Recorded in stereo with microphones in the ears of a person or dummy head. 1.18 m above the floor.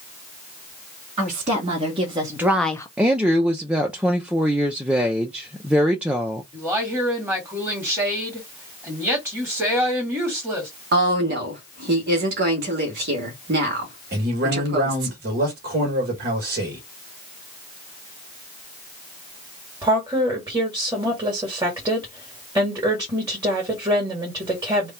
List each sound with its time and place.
1.2 s a woman speaking: 35° right (ahead or behind), 1.8 m; by 2.9 s 25° left (ahead or behind), 0.6 m
3.0 s a woman speaking: 5° right (ahead or behind), 0.6 m
6.5 s a woman speaking: 10° right (ahead or behind), 1.8 m
10.9 s a woman speaking: 55° right (ahead or behind), 1.6 m
14.1 s a man speaking: 45° right (ahead or behind), 1.7 m
19.8 s a woman speaking: 15° right (ahead or behind), 1.8 m